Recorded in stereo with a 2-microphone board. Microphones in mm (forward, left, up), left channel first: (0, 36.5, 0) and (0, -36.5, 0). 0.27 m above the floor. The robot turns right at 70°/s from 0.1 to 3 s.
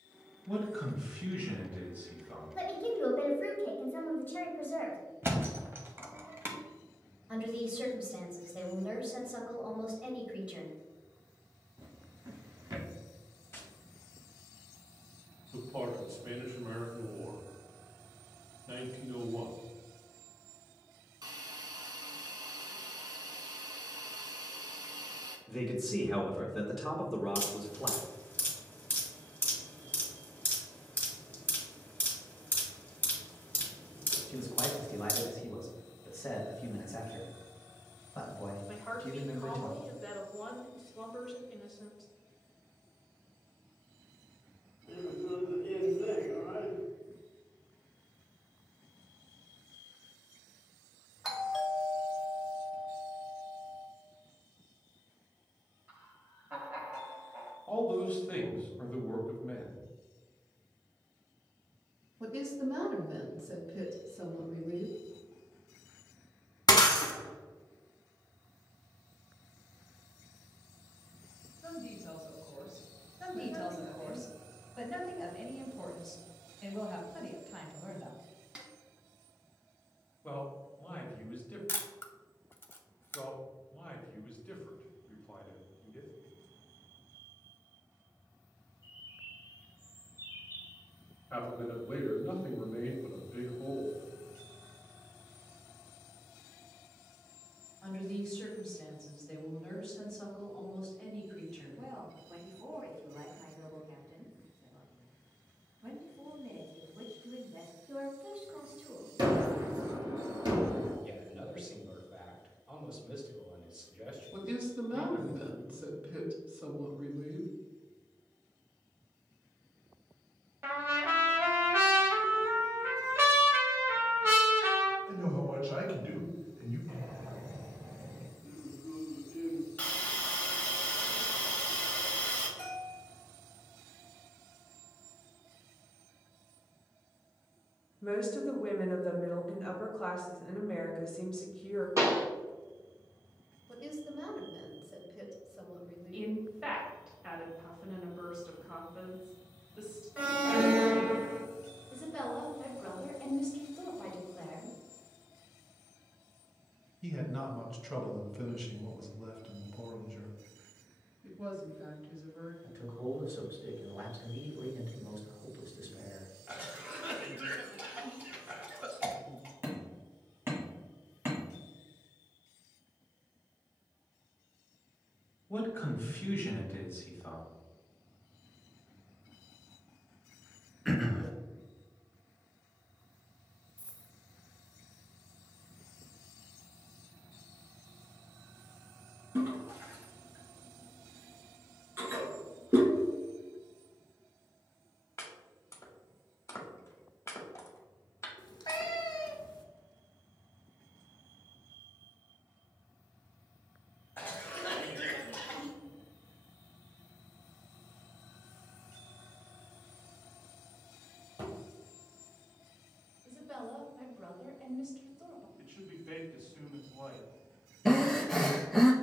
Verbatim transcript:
What confusion did it see from? Let me give you a bit of fruitcake and some of the cherry preserve. Under these circumstances, they will nurse and suckle almost any creature. Took part in the Spanish-American War, nineteen oh one. They could see, however, that the top of the rock was flat. She was quite as delighted as he was, but said a few minutes after, "But boy, my heart beat calmly as that of one who slumbers in innocence." It was not the damn thing, all right? All those things are the work of men. "What is the matter then?" said Pitt, somewhat relieved. Some details, of course. Some details, of course. But nothing of any importance, and we'll have plenty of time to learn them. Well, my view is different. Well, my view is different, replied Edith. Half a minute later, nothing remained but a big hole. Under these circumstances, they will nurse and suckle almost any creature. Well, twenty-four if you like, my noble captain. Twenty-four minutes in which to invest your first-class tool. Yet another singular fact, almost mystical in its suggestion. "What is the matter then?" said Pitt, somewhat relieved. "I know how much I can do, and you can." Most of the women of the middle and upper classes in America seem secure. "What is the matter then?" said Pitt, somewhat relieved. "In fact," added Puffin in a burst of confidence, the Isabella, my brother, and Mister Philip, I declare." He had not much trouble in finishing what was left in the porringer. It was, in fact, his aversion. I took hold of Soap Stick and lapsed immediately into the most hopeless despair. What confusion it is, he thought. My brother, and Mister Thorpe. It should be baked as soon as light.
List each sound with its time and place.
0.5 s a man speaking: 5° left (ahead or behind), 1.4 m; by 2.5 s 20° right (ahead or behind), 1.4 m
2.5 s a woman speaking: 25° left (ahead or behind), 1.1 m
5.2 s a thud: 30° right (ahead or behind), 0.6 m
7.3 s a woman speaking: 15° right (ahead or behind), 1.6 m
11.8 s a drawer: 60° right (ahead or behind), 0.9 m
13.5 s tapping: 30° left (ahead or behind), 1.3 m
15.5 s a man speaking: 45° right (ahead or behind), 1.6 m
21.2 s a hiss: 60° right (ahead or behind), 0.6 m
25.5 s a man speaking: centre (ahead or behind), 1.5 m
27.4 s dripping: 25° left (ahead or behind), 1.7 m
34.3 s a man speaking: 40° left (ahead or behind), 1.5 m
38.7 s a woman speaking: centre (ahead or behind), 1.0 m
44.9 s a man speaking: 20° left (ahead or behind), 1.0 m
51.2 s a doorbell: 5° right (ahead or behind), 1.4 m
55.9 s laughter: 25° right (ahead or behind), 1.3 m
57.7 s a man speaking: 20° left (ahead or behind), 1.0 m
62.2 s a woman speaking: 40° right (ahead or behind), 1.5 m
66.7 s breaking glass: 65° left (ahead or behind), 0.8 m
71.6 s a woman speaking: 35° left (ahead or behind), 1.3 m
73.2 s a woman speaking: 5° left (ahead or behind), 1.0 m
78.5 s a snare drum: 10° right (ahead or behind), 1.1 m
80.2 s a man speaking: 20° left (ahead or behind), 1.1 m
81.7 s a camera shutter: 30° left (ahead or behind), 0.5 m
83.1 s a man speaking: 15° left (ahead or behind), 1.0 m
88.8 s a bird: 45° right (ahead or behind), 1.5 m
91.3 s a man speaking: 20° left (ahead or behind), 1.3 m
97.8 s a woman speaking: 5° left (ahead or behind), 2.0 m
101.8 s a woman speaking: 55° right (ahead or behind), 1.8 m
107.9 s a woman speaking: 15° right (ahead or behind), 1.0 m
109.2 s a gunshot: 80° right, 1.9 m
111.0 s a man speaking: 15° right (ahead or behind), 1.2 m
114.3 s a woman speaking: 20° right (ahead or behind), 0.9 m
120.6 s a trumpet: 35° right (ahead or behind), 0.8 m
125.1 s a man speaking: 40° right (ahead or behind), 1.9 m
126.9 s breathing: 35° right (ahead or behind), 1.1 m
128.4 s a man speaking: 25° right (ahead or behind), 1.4 m
129.8 s a hiss: 20° left (ahead or behind), 0.9 m
132.6 s a bell: 5° left (ahead or behind), 1.3 m
138.0 s a woman speaking: 10° left (ahead or behind), 0.9 m
142.0 s a pop: 40° right (ahead or behind), 1.5 m
143.7 s a woman speaking: 5° right (ahead or behind), 1.0 m
146.1 s a woman speaking: 15° right (ahead or behind), 1.2 m
150.2 s an alarm: 20° right (ahead or behind), 0.9 m
151.9 s a woman speaking: 10° left (ahead or behind), 1.6 m
157.0 s a man speaking: centre (ahead or behind), 1.1 m
161.2 s a woman speaking: 25° right (ahead or behind), 1.6 m
162.6 s a man speaking: 45° right (ahead or behind), 2.0 m
166.5 s a cough: 25° right (ahead or behind), 1.0 m
169.6 s hammering: 35° right (ahead or behind), 1.5 m
175.5 s a man speaking: 30° left (ahead or behind), 1.5 m
180.8 s throat clearing: centre (ahead or behind), 0.6 m
183.8 s a dropped coin: 25° right (ahead or behind), 1.4 m
189.3 s a toilet flushing: 35° right (ahead or behind), 1.1 m
195.2 s chopping: 40° left (ahead or behind), 0.8 m
198.4 s a cat meowing: 80° left, 0.7 m
204.2 s a cough: 25° left (ahead or behind), 1.3 m
211.4 s a thud: 70° right (ahead or behind), 1.9 m
213.2 s a woman speaking: 10° right (ahead or behind), 1.0 m
215.6 s a man speaking: 20° right (ahead or behind), 1.8 m
217.8 s breathing: centre (ahead or behind), 1.0 m